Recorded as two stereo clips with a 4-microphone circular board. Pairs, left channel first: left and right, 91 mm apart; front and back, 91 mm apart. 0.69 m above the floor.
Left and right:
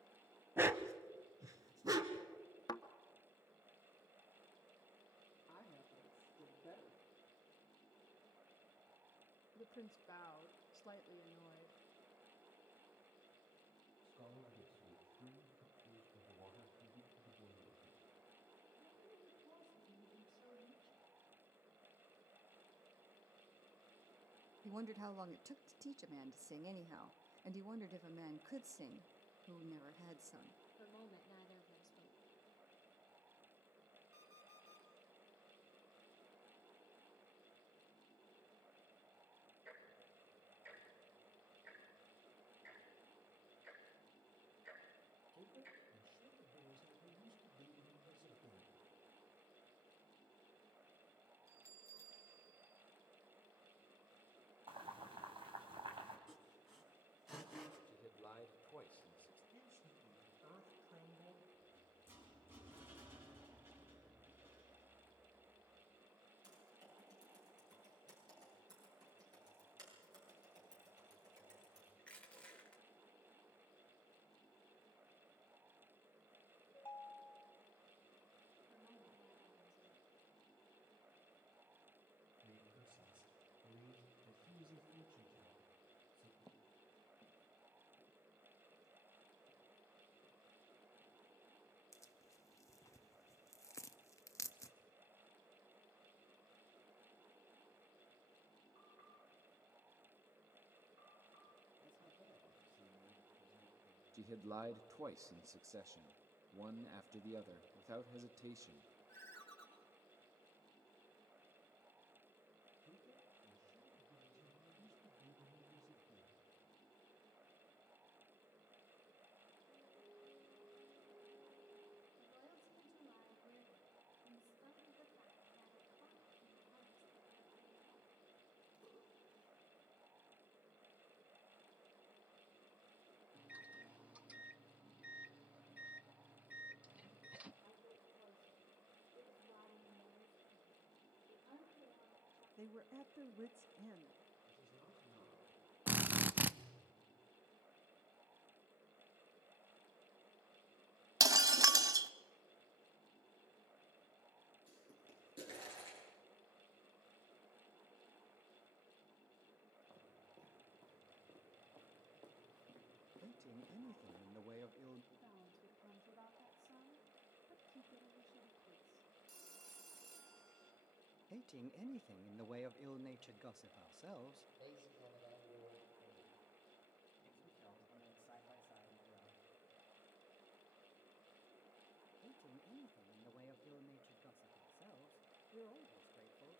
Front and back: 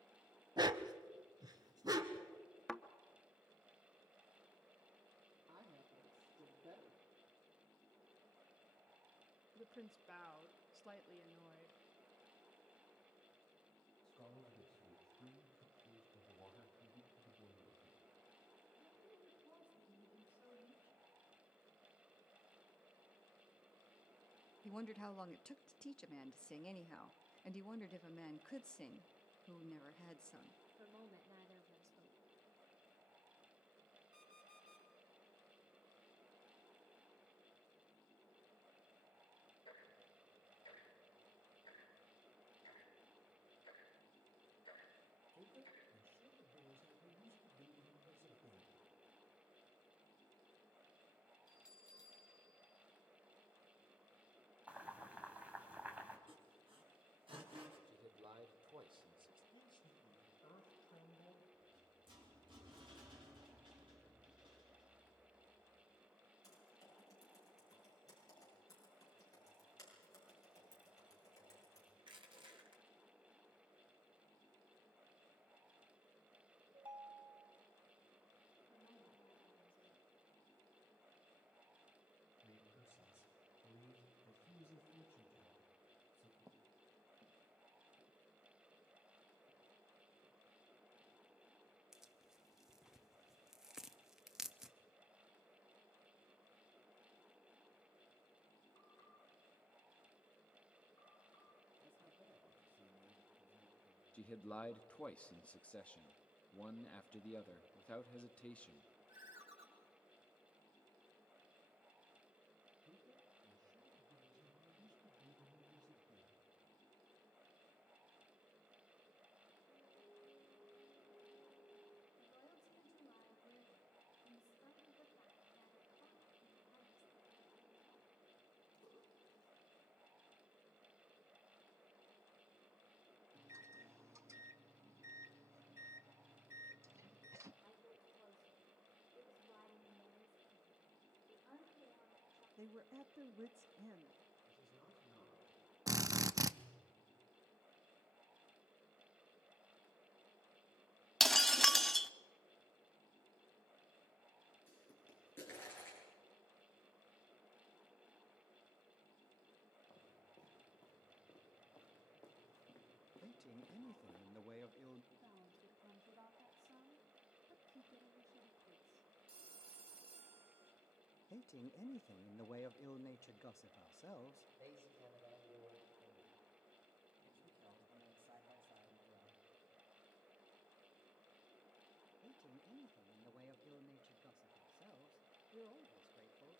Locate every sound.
0.6 s a dog barking: 150° right, 0.9 m; by 2.2 s 135° right, 2.0 m
2.7 s a thud: 85° left, 0.9 m
5.5 s a woman speaking: 150° left, 1.4 m
9.6 s a woman speaking: 90° left, 0.9 m
14.0 s a man speaking: 80° right, 4 m
18.7 s a woman speaking: 105° right, 8.5 m
24.6 s a woman speaking: 75° right, 0.6 m
30.8 s a woman speaking: 130° left, 1.5 m
34.1 s an alarm clock: 145° right, 6 m
39.6 s ticking: 25° right, 9.5 m
45.3 s a man speaking: 115° right, 3 m
51.5 s a bell: 40° right, 3 m
54.7 s boiling: 105° right, 2.5 m
56.3 s sawing: 175° right, 5 m
57.9 s a man speaking: 165° left, 1.8 m
59.5 s a man speaking: 30° right, 3.5 m
61.5 s a rattle: 155° right, 7.5 m
66.4 s typing on a keyboard: 50° right, 9.5 m
72.0 s crushing: 165° left, 3 m
76.7 s a ringtone: 150° left, 3.5 m
78.7 s a woman speaking: 15° right, 6.5 m
82.4 s a man speaking: 60° right, 7 m
86.5 s footsteps: 140° right, 0.8 m; by 91.8 s straight behind, 3.5 m
91.9 s tearing paper: 100° left, 0.8 m
98.8 s knocking: 50° right, 10 m
101.8 s a man speaking: 115° right, 6.5 m
104.1 s a man speaking: 65° right, 0.9 m
109.1 s a ringtone: 150° left, 5 m
112.8 s a man speaking: 140° right, 6 m
119.7 s a piano: 20° right, 8.5 m
122.2 s a woman speaking: 50° right, 3.5 m
128.7 s a splash: 15° right, 9.5 m
133.3 s a microwave: 155° right, 0.6 m
137.6 s a woman speaking: 90° right, 2 m
142.6 s a woman speaking: 140° right, 0.9 m
144.5 s a man speaking: 85° right, 9.5 m
145.9 s a drill: 150° right, 0.5 m
151.2 s breaking glass: 85° right, 0.6 m
154.7 s a pop: 65° right, 9 m
159.9 s footsteps: 40° right, 5.5 m; by 164.2 s 70° right, 3 m
163.2 s a man speaking: 95° right, 0.7 m
165.1 s a woman speaking: 130° right, 1.2 m
169.3 s a phone ringing: 175° left, 2 m
171.3 s a man speaking: 10° right, 0.6 m
174.6 s a man speaking: 120° right, 4 m
177.2 s a man speaking: 165° left, 5 m
182.2 s a man speaking: 115° left, 1.1 m